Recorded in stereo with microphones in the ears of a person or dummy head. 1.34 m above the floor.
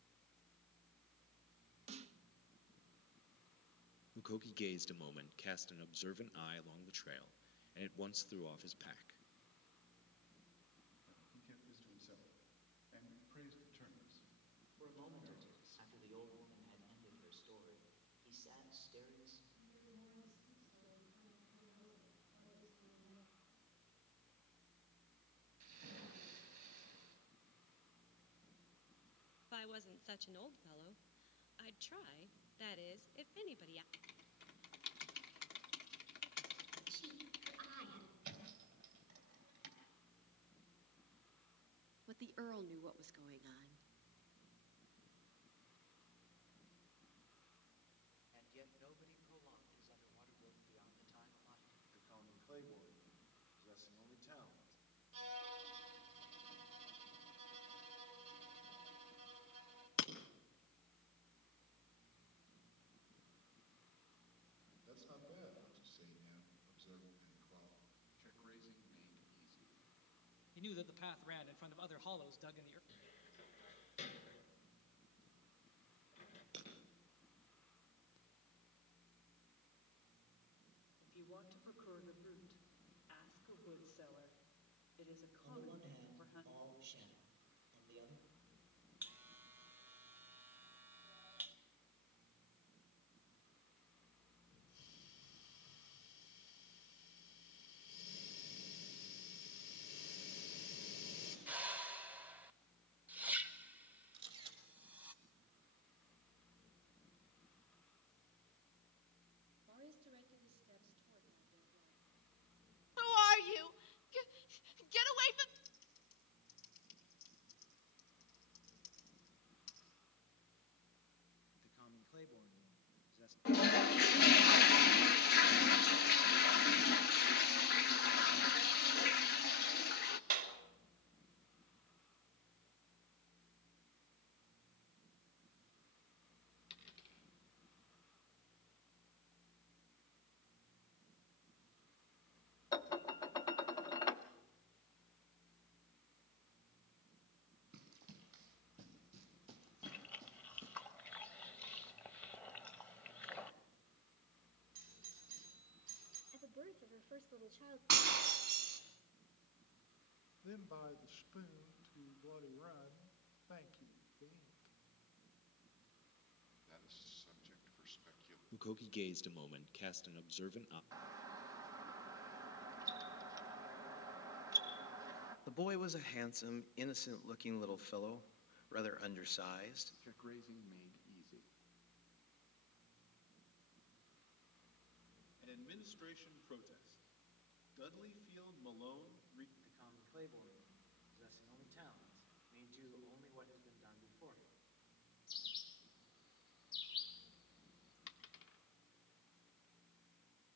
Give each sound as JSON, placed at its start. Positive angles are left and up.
{"t": 1.9, "sound": "a snare drum", "side_deg": -35, "distance_m": 0.6}
{"t": 4.2, "sound": "a man speaking", "side_deg": 50, "distance_m": 0.6}
{"t": 11.1, "sound": "a man speaking", "side_deg": 40, "distance_m": 7.0}
{"t": 14.8, "sound": "a man speaking", "side_deg": -30, "distance_m": 5.5}
{"t": 19.6, "sound": "a woman speaking", "side_deg": -40, "distance_m": 10.0}
{"t": 25.6, "sound": "a splash", "side_deg": -45, "distance_m": 8.5}
{"t": 29.5, "sound": "a woman speaking", "side_deg": 40, "distance_m": 0.5}
{"t": 33.9, "sound": "writing", "side_deg": 50, "distance_m": 1.3}
{"t": 36.8, "sound": "a woman speaking", "side_deg": -50, "distance_m": 7.5}
{"t": 38.2, "sound": "a thud", "side_deg": -50, "distance_m": 3.5}
{"t": 42.1, "sound": "a woman speaking", "side_deg": -50, "distance_m": 0.5}
{"t": 48.3, "sound": "a man speaking", "side_deg": 60, "distance_m": 4.0}
{"t": 51.9, "sound": "a man speaking", "side_deg": 15, "distance_m": 3.5}
{"t": 55.1, "sound": "a violin", "side_deg": -35, "distance_m": 3.5}
{"t": 60.0, "sound": "breaking glass", "side_deg": 80, "distance_m": 1.7}
{"t": 64.8, "sound": "a man speaking", "side_deg": -25, "distance_m": 5.0}
{"t": 68.2, "sound": "a man speaking", "side_deg": 65, "distance_m": 5.5}
{"t": 70.5, "sound": "a man speaking", "side_deg": 70, "distance_m": 1.1}
{"t": 72.9, "sound": "a cupboard door", "side_deg": 40, "distance_m": 2.0}
{"t": 76.5, "sound": "breaking glass", "side_deg": -30, "distance_m": 9.0}
{"t": 81.0, "sound": "a woman speaking", "side_deg": 85, "distance_m": 3.5}
{"t": 85.4, "sound": "a man speaking", "side_deg": -55, "distance_m": 7.5}
{"t": 89.0, "sound": "a buzzer", "side_deg": -10, "distance_m": 1.2}
{"t": 94.5, "sound": "a hiss", "side_deg": 60, "distance_m": 7.5}
{"t": 101.5, "sound": "a whoosh", "side_deg": -10, "distance_m": 0.7}
{"t": 104.1, "sound": "a camera shutter", "side_deg": -25, "distance_m": 5.0}
{"t": 109.7, "sound": "a woman speaking", "side_deg": -30, "distance_m": 2.5}
{"t": 113.0, "sound": "a shout", "side_deg": 65, "distance_m": 0.6}
{"t": 115.5, "sound": "typing on a keyboard", "side_deg": 60, "distance_m": 5.0}
{"t": 121.5, "sound": "a man speaking", "side_deg": 65, "distance_m": 1.1}
{"t": 123.5, "sound": "a toilet flushing", "side_deg": 45, "distance_m": 0.7}
{"t": 130.3, "sound": "a clap", "side_deg": -45, "distance_m": 3.0}
{"t": 136.7, "sound": "a dropped coin", "side_deg": 30, "distance_m": 4.0}
{"t": 142.7, "sound": "dishes clattering", "side_deg": 20, "distance_m": 0.6}
{"t": 147.7, "sound": "running footsteps", "side_deg": -50, "distance_m": 3.5}
{"t": 149.8, "sound": "chewing", "side_deg": 5, "distance_m": 0.9}
{"t": 154.8, "sound": "a doorbell", "side_deg": -45, "distance_m": 9.0}
{"t": 156.3, "sound": "a woman speaking", "side_deg": -40, "distance_m": 0.6}
{"t": 157.9, "sound": "breaking glass", "side_deg": -55, "distance_m": 4.0}
{"t": 160.4, "sound": "a man speaking", "side_deg": 75, "distance_m": 1.2}
{"t": 166.7, "sound": "a man speaking", "side_deg": 0, "distance_m": 3.5}
{"t": 168.5, "sound": "a man speaking", "side_deg": 35, "distance_m": 0.6}
{"t": 170.9, "sound": "a doorbell", "side_deg": -15, "distance_m": 2.0}
{"t": 175.5, "sound": "a man speaking", "side_deg": 45, "distance_m": 0.5}
{"t": 180.0, "sound": "a man speaking", "side_deg": 75, "distance_m": 1.0}
{"t": 185.4, "sound": "a man speaking", "side_deg": 75, "distance_m": 1.9}
{"t": 189.6, "sound": "a man speaking", "side_deg": -10, "distance_m": 3.5}
{"t": 195.3, "sound": "a bird", "side_deg": 25, "distance_m": 3.0}
{"t": 198.1, "sound": "a dropped coin", "side_deg": 65, "distance_m": 1.5}